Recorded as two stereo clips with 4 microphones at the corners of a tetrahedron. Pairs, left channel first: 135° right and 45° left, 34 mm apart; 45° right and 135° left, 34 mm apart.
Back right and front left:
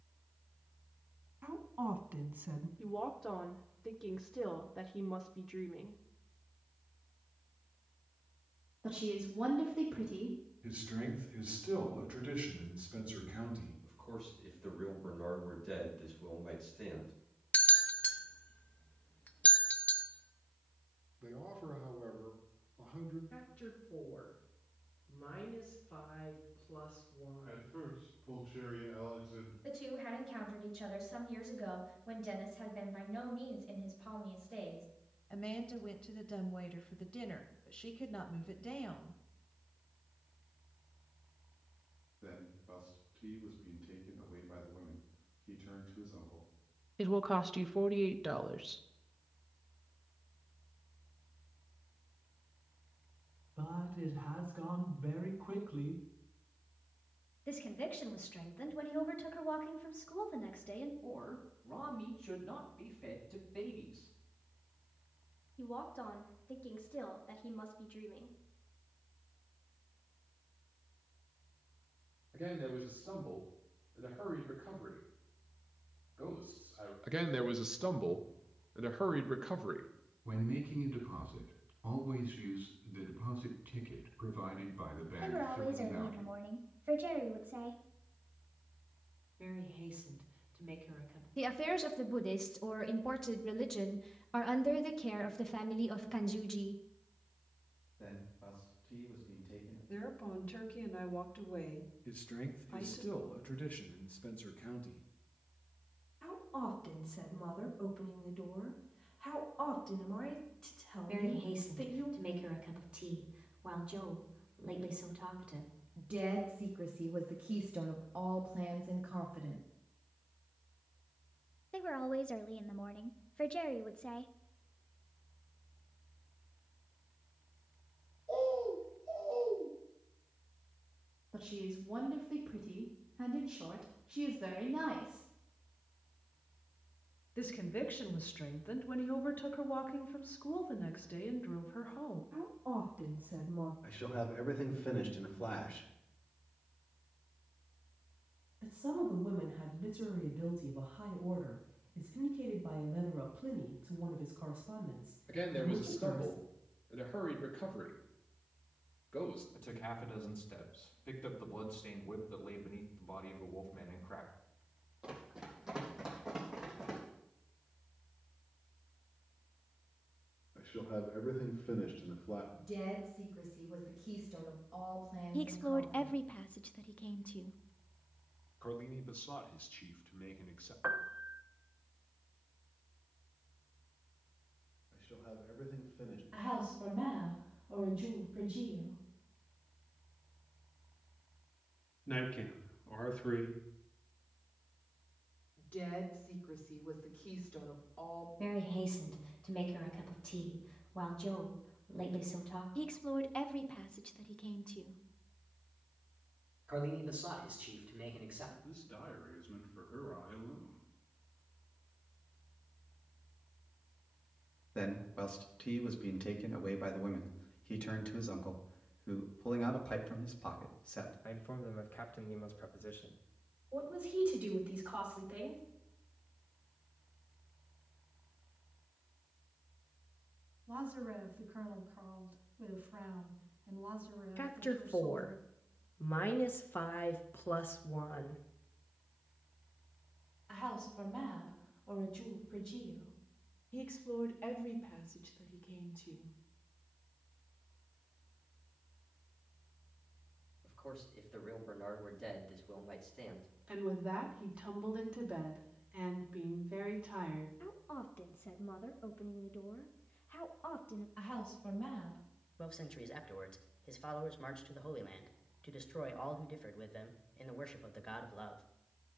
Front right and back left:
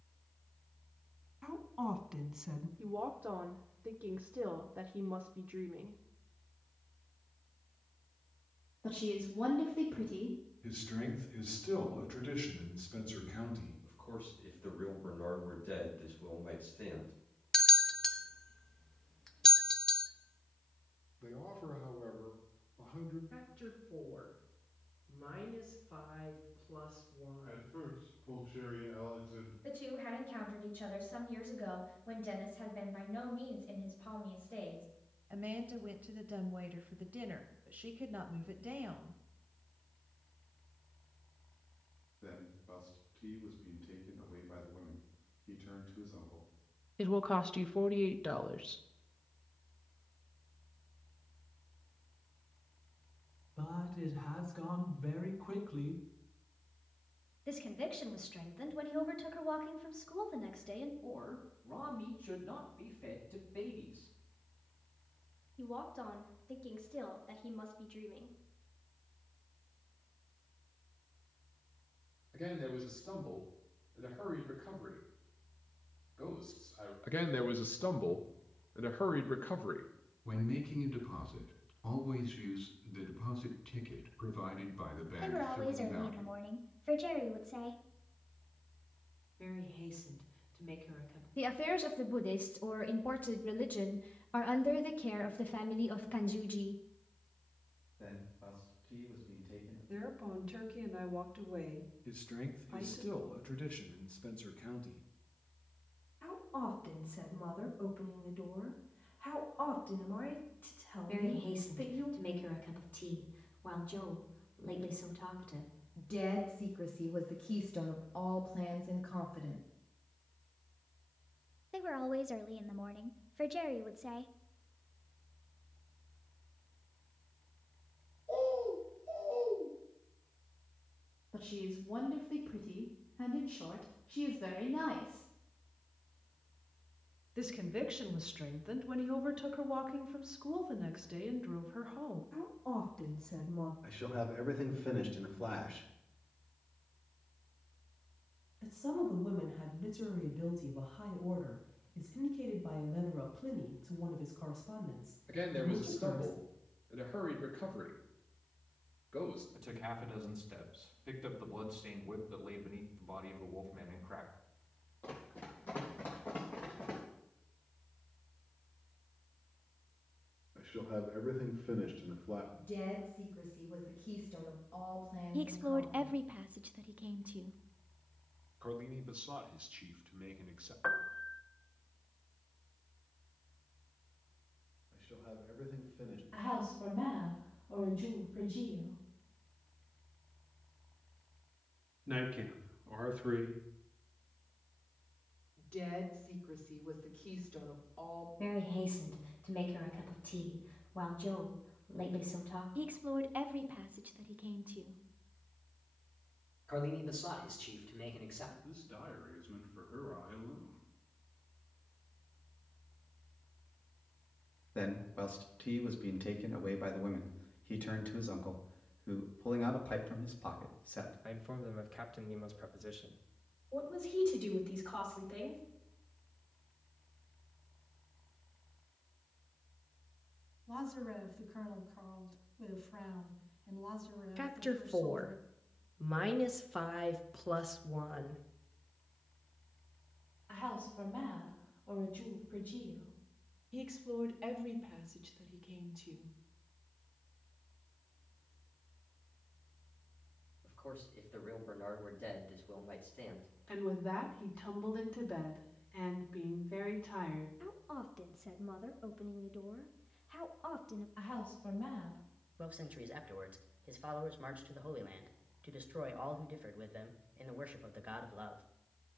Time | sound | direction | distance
1.4 | a woman speaking | 60° left | 1.0 m
2.8 | a woman speaking | 145° left | 0.6 m
8.8 | a woman speaking | 25° right | 2.0 m
10.6 | a man speaking | 10° right | 4.5 m
13.8 | a man speaking | 55° right | 4.5 m
17.5 | a bell | 120° right | 0.6 m
21.2 | a man speaking | 15° right | 3 m
23.3 | a woman speaking | 90° right | 3.5 m
27.4 | a man speaking | 45° right | 2.5 m
29.6 | a woman speaking | 50° right | 6.5 m
35.3 | a woman speaking | 170° left | 1.2 m
42.2 | a man speaking | 30° right | 6 m
47.0 | a woman speaking | 35° right | 0.6 m
53.6 | a man speaking | 10° left | 3.5 m
57.5 | a woman speaking | 110° right | 1.7 m
61.0 | a man speaking | 65° right | 7 m
65.6 | a woman speaking | 100° right | 1.7 m
72.3 | a man speaking | 20° left | 6 m
77.0 | a man speaking | 25° right | 0.7 m
80.2 | a man speaking | 20° left | 3.5 m
85.2 | a woman speaking | 30° left | 1.7 m
89.4 | a woman speaking | 10° right | 3 m
91.4 | a woman speaking | 60° right | 1.1 m
98.0 | a man speaking | 90° right | 5.5 m
99.9 | a woman speaking | 160° right | 1.9 m
102.0 | a man speaking | 95° right | 1.4 m
106.2 | a woman speaking | 65° right | 4 m
111.1 | a woman speaking | 15° right | 2.5 m
116.0 | a woman speaking | 5° left | 1.1 m
121.7 | a woman speaking | 145° right | 0.5 m
128.3 | a bird | 70° right | 6 m
131.3 | a woman speaking | 20° right | 1.6 m
137.4 | a woman speaking | 160° right | 1.1 m
142.3 | a woman speaking | 20° left | 5.5 m
143.8 | a man speaking | 110° right | 3 m
148.6 | a woman speaking | 25° left | 1.7 m
155.3 | a man speaking | 90° right | 4 m
159.5 | a man speaking | 145° right | 2 m
165.0 | running footsteps | 20° right | 2.5 m
170.6 | a man speaking | 150° right | 1.9 m
172.5 | a woman speaking | 40° right | 5.5 m
175.3 | a woman speaking | 175° left | 0.5 m
178.6 | a man speaking | 170° right | 1.1 m
180.8 | a piano | 25° left | 0.6 m
184.9 | a man speaking | 115° right | 4 m
186.3 | a woman speaking | 15° right | 6.5 m
192.1 | a man speaking | straight behind | 1.9 m
195.6 | a woman speaking | 95° right | 3 m
198.4 | a woman speaking | 70° right | 5 m
202.8 | a woman speaking | 170° left | 0.8 m
206.7 | a man speaking | 10° right | 6.5 m
208.6 | a man speaking | 95° right | 5 m
214.8 | a man speaking | 80° right | 1.7 m
221.2 | a man speaking | 140° right | 1.1 m
223.7 | a woman speaking | straight ahead | 4.5 m
230.7 | a woman speaking | 25° left | 2 m
234.4 | a woman speaking | 135° right | 0.9 m
240.5 | a woman speaking | 70° right | 5 m
243.7 | a woman speaking | 145° right | 2 m
250.6 | a man speaking | 60° right | 2.5 m
253.7 | a woman speaking | 5° right | 2.5 m
257.6 | a woman speaking | 130° right | 1.1 m
261.2 | a woman speaking | 80° right | 5 m
262.6 | a man speaking | 165° left | 1.1 m